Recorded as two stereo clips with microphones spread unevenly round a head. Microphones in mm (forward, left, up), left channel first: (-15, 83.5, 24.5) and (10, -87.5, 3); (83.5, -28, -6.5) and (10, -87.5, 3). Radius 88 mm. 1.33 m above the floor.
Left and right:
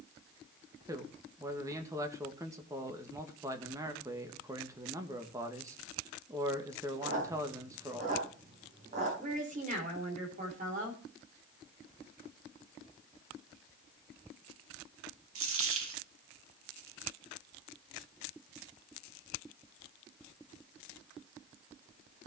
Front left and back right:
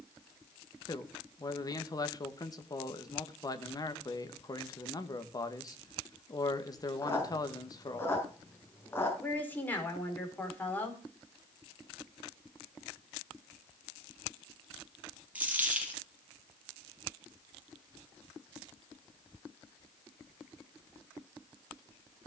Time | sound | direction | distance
0.9 | a man speaking | 10° right | 1.9 m
7.0 | a squeak | 30° right | 6 m
9.2 | a woman speaking | 35° right | 5 m
15.3 | a dropped coin | 70° right | 4 m